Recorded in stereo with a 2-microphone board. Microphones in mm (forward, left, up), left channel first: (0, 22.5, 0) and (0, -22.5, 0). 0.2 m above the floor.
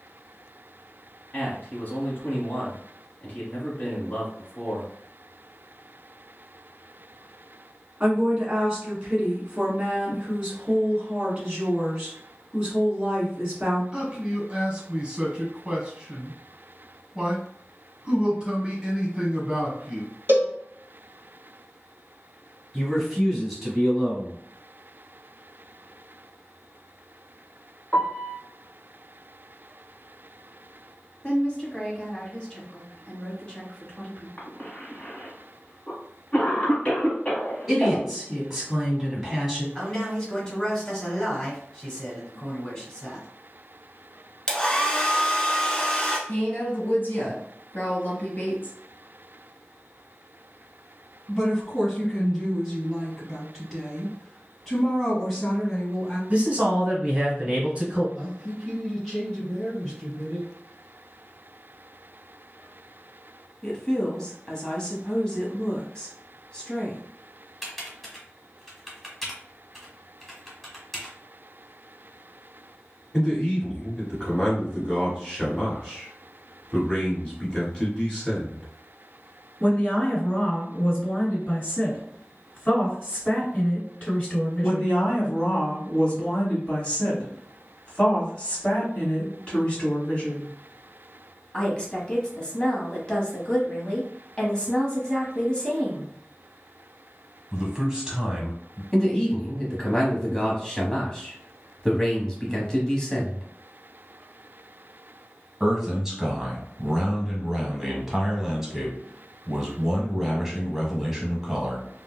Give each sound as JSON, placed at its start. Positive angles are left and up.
{"t": 1.3, "sound": "a man speaking", "side_deg": 35, "distance_m": 1.2}
{"t": 8.0, "sound": "a woman speaking", "side_deg": -20, "distance_m": 1.6}
{"t": 13.9, "sound": "a man speaking", "side_deg": -20, "distance_m": 1.1}
{"t": 20.3, "sound": "a cowbell", "side_deg": -50, "distance_m": 1.5}
{"t": 22.7, "sound": "a man speaking", "side_deg": -5, "distance_m": 1.1}
{"t": 27.9, "sound": "a piano", "side_deg": 45, "distance_m": 1.4}
{"t": 31.2, "sound": "a woman speaking", "side_deg": 20, "distance_m": 1.6}
{"t": 34.4, "sound": "a cough", "side_deg": 30, "distance_m": 1.3}
{"t": 37.7, "sound": "a woman speaking", "side_deg": -5, "distance_m": 1.7}
{"t": 39.8, "sound": "a man speaking", "side_deg": 20, "distance_m": 1.5}
{"t": 44.5, "sound": "a hair dryer", "side_deg": 20, "distance_m": 0.6}
{"t": 46.3, "sound": "a woman speaking", "side_deg": 45, "distance_m": 1.5}
{"t": 51.3, "sound": "a woman speaking", "side_deg": 0, "distance_m": 1.5}
{"t": 56.3, "sound": "a man speaking", "side_deg": -30, "distance_m": 1.3}
{"t": 58.1, "sound": "a man speaking", "side_deg": 5, "distance_m": 1.7}
{"t": 63.6, "sound": "a woman speaking", "side_deg": 20, "distance_m": 1.0}
{"t": 67.6, "sound": "typing on a keyboard", "side_deg": 5, "distance_m": 1.1}
{"t": 73.1, "sound": "a man speaking", "side_deg": 25, "distance_m": 1.5}
{"t": 79.6, "sound": "a woman speaking", "side_deg": 40, "distance_m": 1.8}
{"t": 84.6, "sound": "a woman speaking", "side_deg": 25, "distance_m": 1.6}
{"t": 91.5, "sound": "a woman speaking", "side_deg": 20, "distance_m": 1.0}
{"t": 97.5, "sound": "a man speaking", "side_deg": -15, "distance_m": 1.1}
{"t": 98.9, "sound": "a man speaking", "side_deg": 15, "distance_m": 1.0}
{"t": 105.6, "sound": "a man speaking", "side_deg": -10, "distance_m": 1.1}